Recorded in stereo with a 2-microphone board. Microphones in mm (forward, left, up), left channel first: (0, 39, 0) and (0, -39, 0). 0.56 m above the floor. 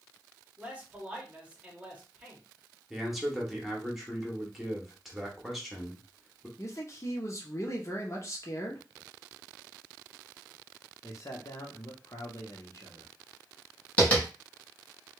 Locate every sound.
0.6 s a man speaking: 15° right (ahead or behind), 1.1 m
2.9 s a man speaking: 5° right (ahead or behind), 1.1 m
6.6 s a man speaking: 40° left (ahead or behind), 0.8 m
11.0 s a man speaking: 40° left (ahead or behind), 0.9 m
14.0 s tapping: 20° left (ahead or behind), 1.1 m